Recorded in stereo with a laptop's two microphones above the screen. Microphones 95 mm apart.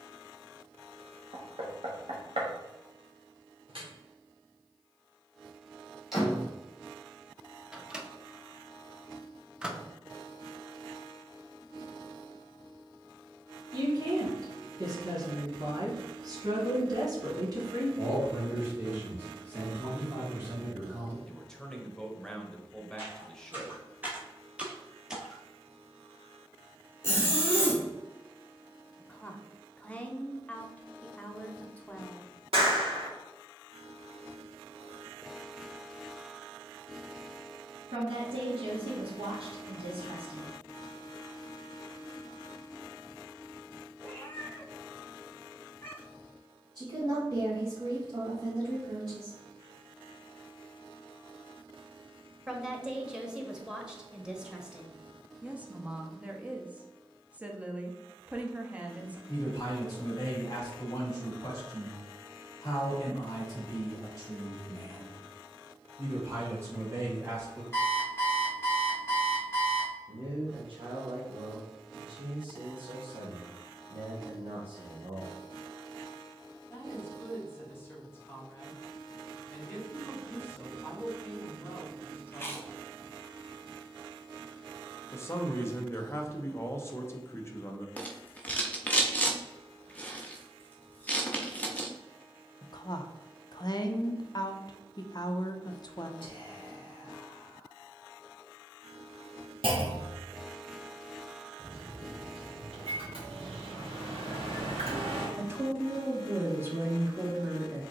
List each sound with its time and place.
1.3 s knocking: 70° right (ahead or behind), 1.0 m
3.7 s dripping: 70° right (ahead or behind), 1.4 m
6.1 s a door slam: centre (ahead or behind), 2 m
7.7 s a microwave: 10° right (ahead or behind), 0.7 m
13.7 s a woman speaking: 40° right (ahead or behind), 1.4 m
18.0 s a man speaking: 25° right (ahead or behind), 1.7 m
21.3 s a man speaking: 5° left (ahead or behind), 1.1 m
23.0 s footsteps: 20° right (ahead or behind), 1.6 m; by 25.4 s centre (ahead or behind), 1.1 m
27.0 s a zipper: 30° left (ahead or behind), 1.2 m
29.0 s a woman speaking: 15° left (ahead or behind), 0.8 m
32.5 s a clap: 80° right, 2 m
37.9 s a woman speaking: 65° right (ahead or behind), 2.5 m
44.0 s a cat meowing: 20° left (ahead or behind), 1.5 m
46.8 s a woman speaking: 55° right (ahead or behind), 1.6 m
52.5 s a woman speaking: 10° right (ahead or behind), 1.4 m
55.4 s a woman speaking: 15° right (ahead or behind), 0.7 m
59.3 s a man speaking: 40° left (ahead or behind), 1.9 m
66.0 s a man speaking: 30° right (ahead or behind), 1.5 m
67.7 s an alarm clock: 25° left (ahead or behind), 1.4 m
70.1 s a man speaking: 65° right (ahead or behind), 0.9 m
76.7 s a woman speaking: 25° left (ahead or behind), 1.4 m
82.3 s chewing: 25° left (ahead or behind), 0.6 m
85.1 s a man speaking: 25° left (ahead or behind), 0.6 m
88.0 s a rattle: 15° left (ahead or behind), 0.6 m
92.6 s a woman speaking: 45° left (ahead or behind), 0.5 m
96.2 s whispering: 50° left (ahead or behind), 1.6 m
99.6 s a clunk: 65° right (ahead or behind), 0.9 m
101.6 s a microwave: 85° right, 1.6 m
105.4 s a woman speaking: 25° right (ahead or behind), 1.1 m